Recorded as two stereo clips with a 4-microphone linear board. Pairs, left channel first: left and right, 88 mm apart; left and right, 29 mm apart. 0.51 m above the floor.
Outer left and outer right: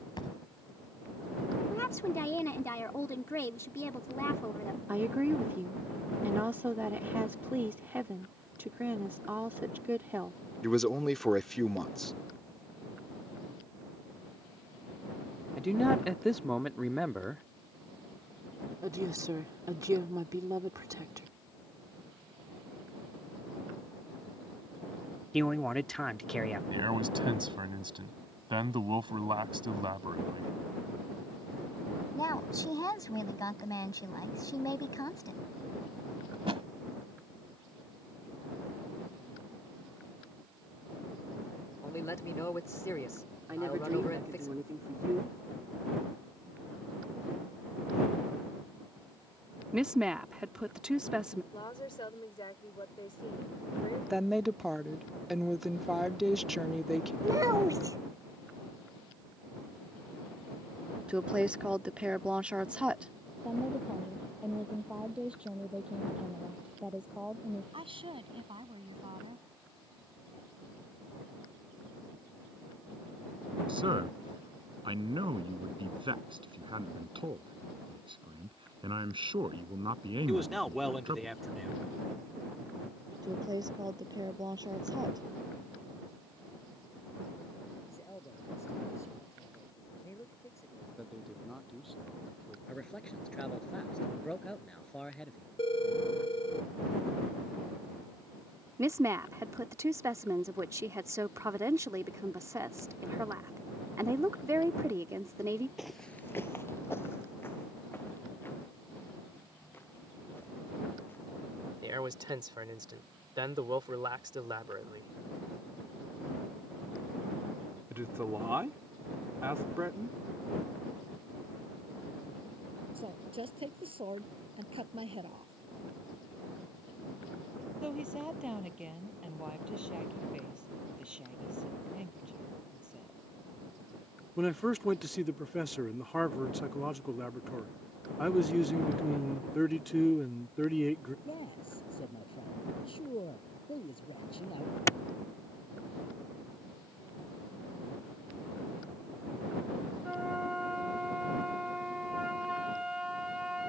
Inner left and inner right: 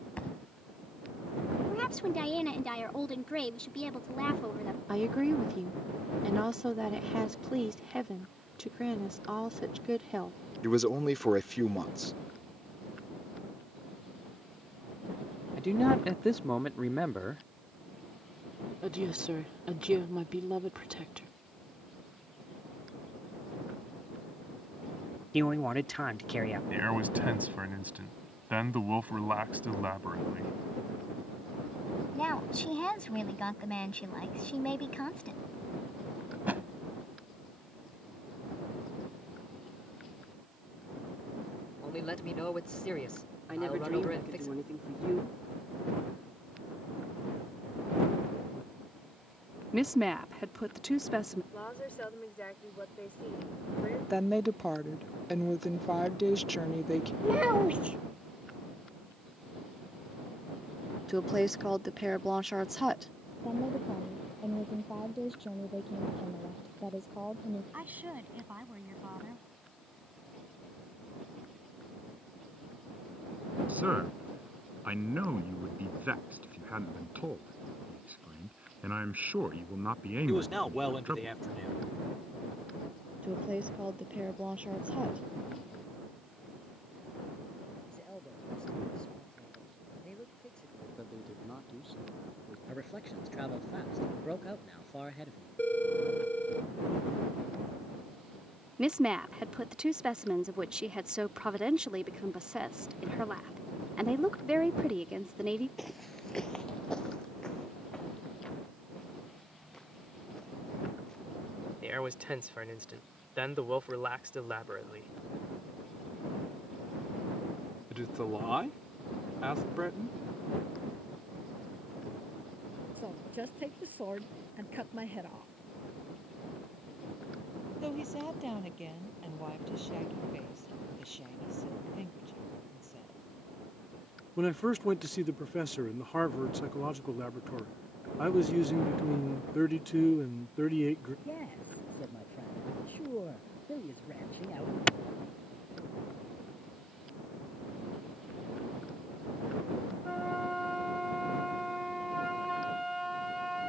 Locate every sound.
0.2 s a thud: 55° left (ahead or behind)
1.7 s a woman speaking: 30° left (ahead or behind)
4.9 s a woman speaking: 25° right (ahead or behind)
10.6 s a man speaking: 5° left (ahead or behind)
15.6 s a man speaking: centre (ahead or behind)
18.8 s a woman speaking: 40° right (ahead or behind)
25.3 s a man speaking: 5° left (ahead or behind)
26.7 s a man speaking: 60° right (ahead or behind)
32.1 s a woman speaking: 40° left (ahead or behind)
36.3 s a thud: 85° right
41.8 s a man speaking: 30° left (ahead or behind)
43.5 s a woman speaking: 35° right (ahead or behind)
49.7 s a woman speaking: 10° right (ahead or behind)
51.5 s a woman speaking: 60° left (ahead or behind)
54.1 s a woman speaking: 5° right (ahead or behind)
57.2 s a child speaking: 40° right (ahead or behind)
61.1 s a woman speaking: 15° right (ahead or behind)
63.4 s a woman speaking: 10° right (ahead or behind)
67.7 s a woman speaking: 80° right
73.7 s a man speaking: 65° right (ahead or behind)
80.3 s a man speaking: centre (ahead or behind)
83.2 s a woman speaking: 45° right (ahead or behind)
87.9 s a man speaking: 35° left (ahead or behind)
91.0 s a man speaking: centre (ahead or behind)
92.7 s a man speaking: 10° left (ahead or behind)
95.6 s a phone ringing: 75° left (ahead or behind)
98.8 s a woman speaking: 35° right (ahead or behind)
105.8 s footsteps: 5° right (ahead or behind); by 111.3 s 20° left (ahead or behind)
111.8 s a man speaking: 55° right (ahead or behind)
117.9 s a man speaking: 30° right (ahead or behind)
123.0 s a woman speaking: 85° right
127.8 s a woman speaking: 10° right (ahead or behind)
134.4 s a man speaking: centre (ahead or behind)
141.2 s a man speaking: 75° left (ahead or behind)
144.9 s a clap: 30° left (ahead or behind)
150.0 s a flute: 10° right (ahead or behind)